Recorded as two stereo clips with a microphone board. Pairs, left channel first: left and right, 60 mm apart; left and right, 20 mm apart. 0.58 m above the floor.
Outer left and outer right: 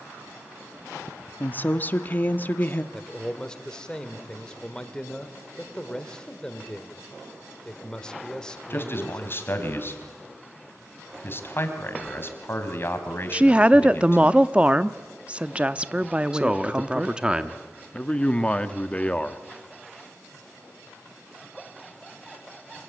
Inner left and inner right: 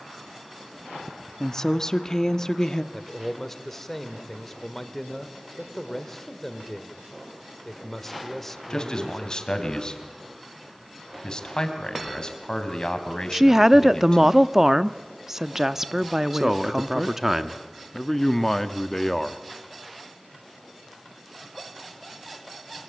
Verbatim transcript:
And so Sir Kay and Sir Gawaine had almost the same things for my dinner that the rest of them did. It must be a splendid... Just as one studies his typewriter as part of the operation. She had it at the model farm, said Jasper by way so, of comfort. So, at the proper time. Never you mind who they are.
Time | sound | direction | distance
1.4 | a woman speaking | 35° left (ahead or behind) | 1.0 m
2.9 | a man speaking | 15° left (ahead or behind) | 1.7 m
8.7 | a man speaking | 40° left (ahead or behind) | 3 m
13.3 | a woman speaking | 20° right (ahead or behind) | 0.6 m
16.3 | a man speaking | 15° right (ahead or behind) | 1.1 m
17.9 | a man speaking | 20° left (ahead or behind) | 0.9 m